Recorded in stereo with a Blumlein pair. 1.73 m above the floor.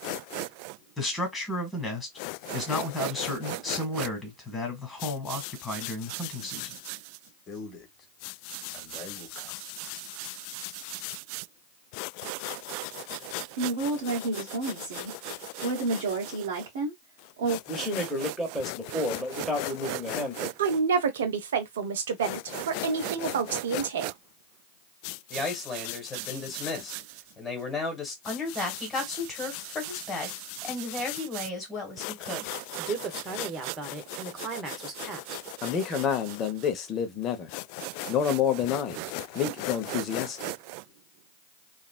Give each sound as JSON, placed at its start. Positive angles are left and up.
{"t": 1.0, "sound": "a man speaking", "azimuth_deg": 10, "distance_m": 1.7}
{"t": 7.5, "sound": "a man speaking", "azimuth_deg": 30, "distance_m": 1.1}
{"t": 13.6, "sound": "a woman speaking", "azimuth_deg": -55, "distance_m": 1.0}
{"t": 17.7, "sound": "a man speaking", "azimuth_deg": 0, "distance_m": 1.3}
{"t": 20.6, "sound": "a woman speaking", "azimuth_deg": -60, "distance_m": 0.7}
{"t": 25.3, "sound": "a man speaking", "azimuth_deg": 10, "distance_m": 1.6}
{"t": 28.2, "sound": "a woman speaking", "azimuth_deg": 10, "distance_m": 1.6}
{"t": 32.8, "sound": "a woman speaking", "azimuth_deg": -20, "distance_m": 1.1}
{"t": 35.6, "sound": "a man speaking", "azimuth_deg": 30, "distance_m": 0.8}